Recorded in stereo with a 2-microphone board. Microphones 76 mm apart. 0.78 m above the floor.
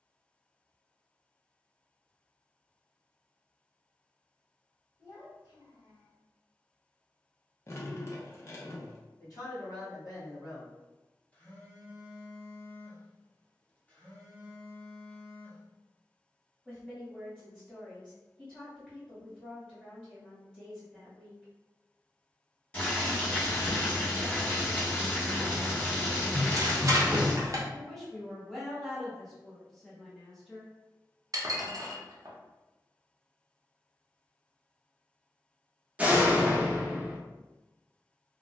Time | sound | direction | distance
5.0 | a child speaking | 55° left (ahead or behind) | 1.4 m
7.7 | dripping | 35° left (ahead or behind) | 0.6 m
9.2 | a man speaking | 50° left (ahead or behind) | 1.1 m
11.3 | a phone buzzing | 20° left (ahead or behind) | 0.7 m
16.6 | a woman speaking | 10° left (ahead or behind) | 1.4 m
22.7 | boiling | 20° left (ahead or behind) | 1.4 m
26.3 | tearing paper | 45° right (ahead or behind) | 0.6 m
27.7 | a woman speaking | 5° left (ahead or behind) | 0.6 m
31.3 | dishes clattering | 50° right (ahead or behind) | 0.5 m
36.0 | a door slam | 15° right (ahead or behind) | 0.6 m